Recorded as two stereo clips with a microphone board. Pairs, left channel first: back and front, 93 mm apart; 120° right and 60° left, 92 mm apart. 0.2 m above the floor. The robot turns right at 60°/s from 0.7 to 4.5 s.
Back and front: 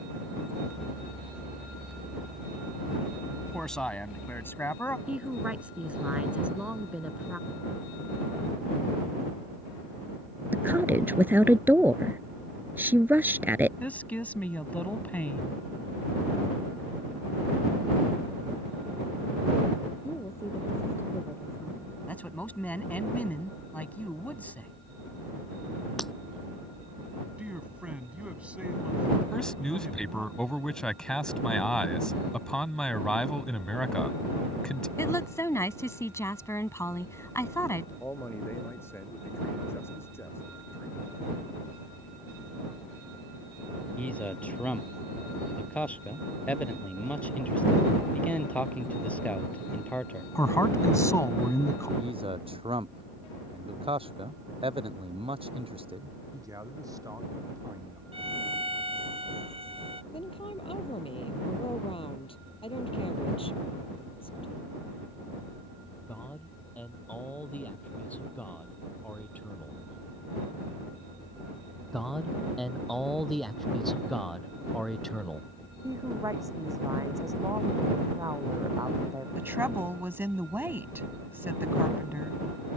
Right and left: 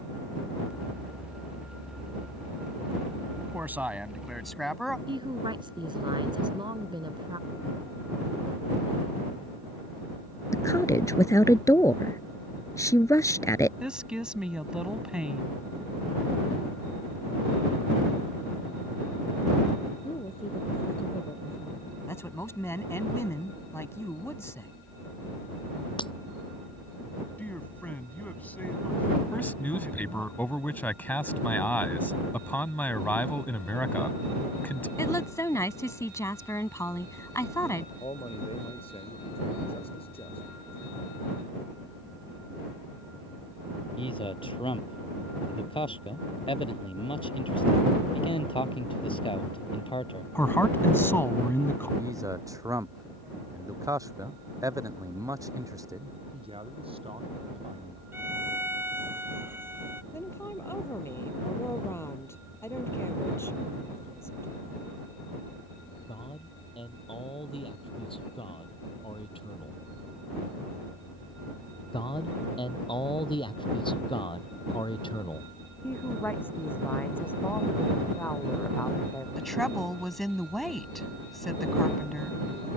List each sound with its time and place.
3.4 s a man speaking: 85° left; by 5.0 s 155° left
5.1 s a woman speaking: 75° left
10.5 s a woman speaking: 65° right
13.8 s a woman speaking: 130° left
20.0 s a woman speaking: 115° right
22.1 s a man speaking: 125° right
26.0 s breaking glass: 90° right
27.4 s a man speaking: 65° right
29.3 s a man speaking: 115° right
35.0 s a woman speaking: 150° right
38.0 s a man speaking: 115° right
44.0 s a man speaking: 105° right
50.4 s a man speaking: 165° right
52.0 s a man speaking: 5° left
56.3 s a man speaking: 50° left
58.1 s a violin: 5° right
60.1 s a woman speaking: straight behind
66.1 s a man speaking: 105° right
71.9 s a man speaking: 90° right
75.8 s a woman speaking: 50° right
79.4 s a woman speaking: 35° right